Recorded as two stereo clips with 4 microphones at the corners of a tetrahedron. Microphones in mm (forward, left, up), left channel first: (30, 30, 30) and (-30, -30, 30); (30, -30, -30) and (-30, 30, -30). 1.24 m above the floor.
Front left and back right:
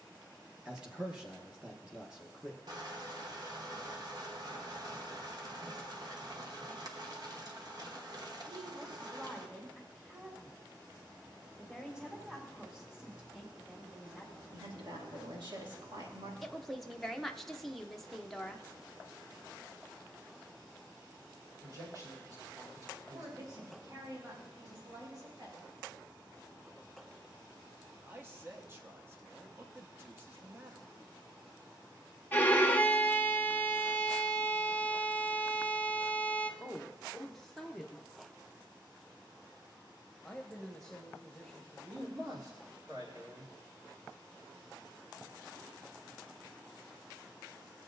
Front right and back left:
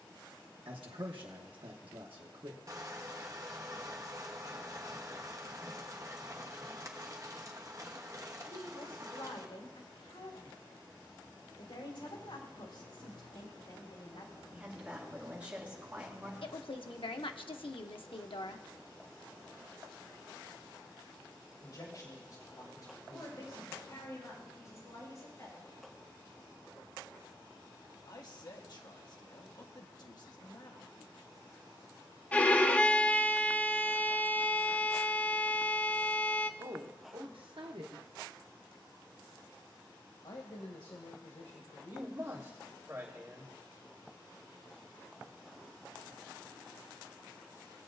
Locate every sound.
0.7 s a man speaking: 145° left, 1.1 m
2.7 s crushing: 175° right, 1.1 m
8.5 s a woman speaking: 55° right, 3 m
14.5 s a woman speaking: 155° right, 2.5 m
16.4 s a woman speaking: 45° right, 0.7 m
21.6 s a man speaking: 90° right, 4.5 m
23.1 s a woman speaking: 95° right, 5.5 m
28.0 s a man speaking: 75° right, 1.3 m
32.3 s a violin: 5° left, 0.7 m
36.6 s a woman speaking: 130° left, 0.9 m
40.2 s a man speaking: 40° right, 1.4 m
41.9 s a man speaking: 165° right, 3.5 m